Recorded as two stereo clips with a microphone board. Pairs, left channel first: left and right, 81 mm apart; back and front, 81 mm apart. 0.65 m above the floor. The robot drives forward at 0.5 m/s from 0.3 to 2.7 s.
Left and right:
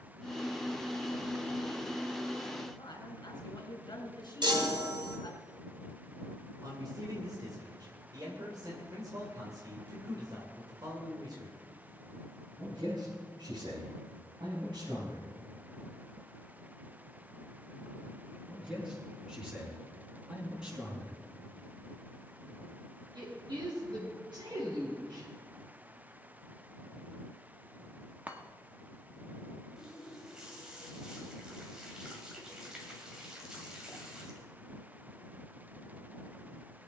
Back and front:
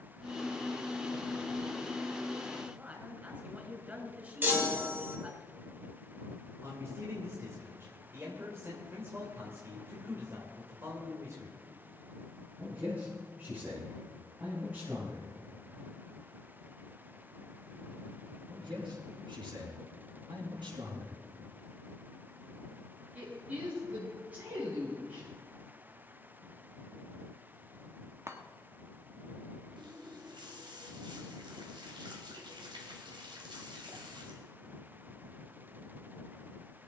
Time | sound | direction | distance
2.8 | a man speaking | 70° left | 3.5 m
4.4 | a chime | 65° right | 2.5 m
6.6 | a man speaking | 60° right | 3 m
12.6 | a man speaking | 75° right | 5 m
18.5 | a man speaking | 15° right | 5.5 m
23.1 | a woman speaking | 75° right | 5 m
28.3 | a chime | 30° right | 1.4 m
29.8 | a running tap | 10° right | 2.5 m